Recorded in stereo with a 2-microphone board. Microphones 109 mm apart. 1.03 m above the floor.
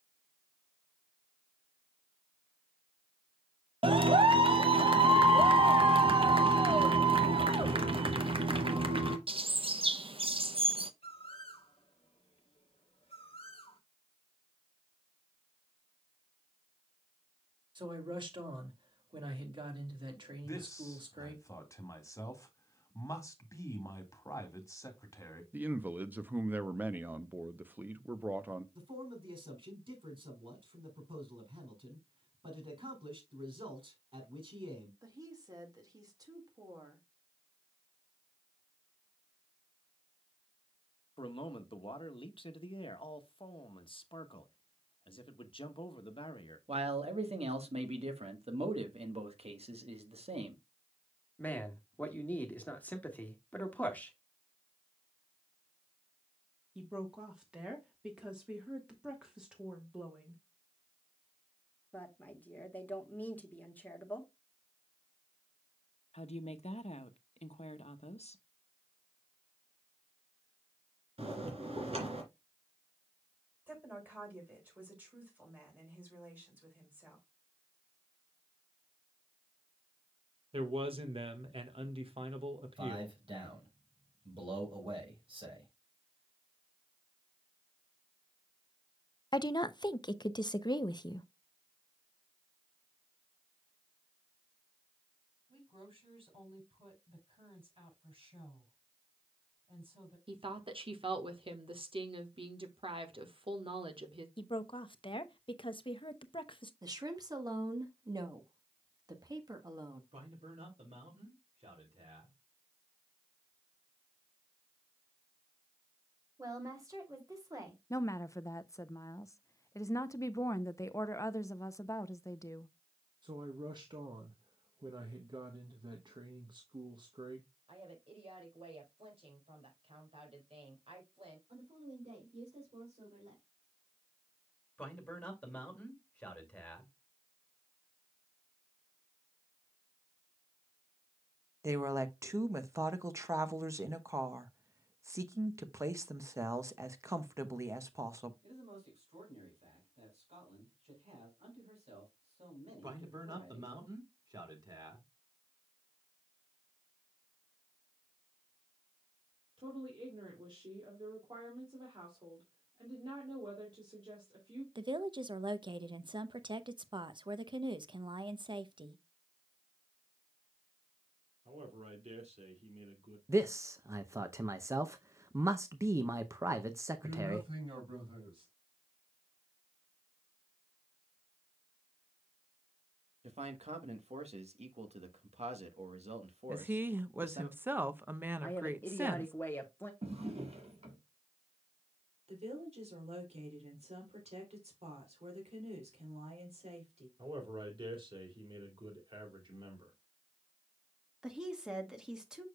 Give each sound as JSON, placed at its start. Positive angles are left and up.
{"t": 3.8, "sound": "a clap", "side_deg": -55, "distance_m": 1.0}
{"t": 9.3, "sound": "a bird", "side_deg": -60, "distance_m": 0.6}
{"t": 11.0, "sound": "a bird", "side_deg": 60, "distance_m": 1.1}
{"t": 17.8, "sound": "a man speaking", "side_deg": -50, "distance_m": 2.5}
{"t": 20.4, "sound": "a man speaking", "side_deg": 30, "distance_m": 1.8}
{"t": 25.5, "sound": "a man speaking", "side_deg": -15, "distance_m": 0.6}
{"t": 28.8, "sound": "a man speaking", "side_deg": -60, "distance_m": 4.0}
{"t": 35.0, "sound": "a woman speaking", "side_deg": -35, "distance_m": 1.9}
{"t": 41.2, "sound": "a man speaking", "side_deg": 55, "distance_m": 1.0}
{"t": 46.7, "sound": "a man speaking", "side_deg": -70, "distance_m": 1.4}
{"t": 51.4, "sound": "a man speaking", "side_deg": 15, "distance_m": 1.6}
{"t": 56.8, "sound": "a woman speaking", "side_deg": -5, "distance_m": 1.3}
{"t": 61.9, "sound": "a woman speaking", "side_deg": 15, "distance_m": 1.3}
{"t": 66.1, "sound": "a woman speaking", "side_deg": 80, "distance_m": 0.9}
{"t": 71.2, "sound": "a bell", "side_deg": -65, "distance_m": 3.0}
{"t": 73.7, "sound": "a woman speaking", "side_deg": -15, "distance_m": 4.0}
{"t": 80.5, "sound": "a man speaking", "side_deg": -60, "distance_m": 1.4}
{"t": 82.8, "sound": "a man speaking", "side_deg": -50, "distance_m": 5.0}
{"t": 89.3, "sound": "a woman speaking", "side_deg": 40, "distance_m": 0.6}
{"t": 95.5, "sound": "a woman speaking", "side_deg": -60, "distance_m": 6.5}
{"t": 100.3, "sound": "a woman speaking", "side_deg": -55, "distance_m": 1.2}
{"t": 104.4, "sound": "a woman speaking", "side_deg": 50, "distance_m": 0.8}
{"t": 106.8, "sound": "a woman speaking", "side_deg": -35, "distance_m": 1.3}
{"t": 110.1, "sound": "a man speaking", "side_deg": -75, "distance_m": 2.5}
{"t": 116.4, "sound": "a woman speaking", "side_deg": -30, "distance_m": 3.0}
{"t": 117.9, "sound": "a woman speaking", "side_deg": 30, "distance_m": 0.5}
{"t": 123.2, "sound": "a man speaking", "side_deg": -45, "distance_m": 0.9}
{"t": 127.7, "sound": "a woman speaking", "side_deg": -60, "distance_m": 4.5}
{"t": 131.5, "sound": "a woman speaking", "side_deg": -80, "distance_m": 3.5}
{"t": 134.8, "sound": "a man speaking", "side_deg": 15, "distance_m": 2.0}
{"t": 141.6, "sound": "a woman speaking", "side_deg": -30, "distance_m": 0.9}
{"t": 148.4, "sound": "a man speaking", "side_deg": -80, "distance_m": 4.5}
{"t": 152.8, "sound": "a man speaking", "side_deg": -40, "distance_m": 2.0}
{"t": 159.6, "sound": "a woman speaking", "side_deg": -50, "distance_m": 2.5}
{"t": 164.8, "sound": "a woman speaking", "side_deg": -50, "distance_m": 0.7}
{"t": 171.4, "sound": "a man speaking", "side_deg": -85, "distance_m": 2.5}
{"t": 173.3, "sound": "a man speaking", "side_deg": -25, "distance_m": 0.6}
{"t": 177.0, "sound": "a man speaking", "side_deg": -50, "distance_m": 6.0}
{"t": 183.2, "sound": "a man speaking", "side_deg": -80, "distance_m": 1.1}
{"t": 186.5, "sound": "a woman speaking", "side_deg": -20, "distance_m": 0.6}
{"t": 188.4, "sound": "a woman speaking", "side_deg": 20, "distance_m": 0.9}
{"t": 190.0, "sound": "a drawer", "side_deg": -75, "distance_m": 1.5}
{"t": 192.3, "sound": "a woman speaking", "side_deg": -85, "distance_m": 3.0}
{"t": 197.2, "sound": "a man speaking", "side_deg": -50, "distance_m": 2.5}
{"t": 201.2, "sound": "a woman speaking", "side_deg": -5, "distance_m": 1.5}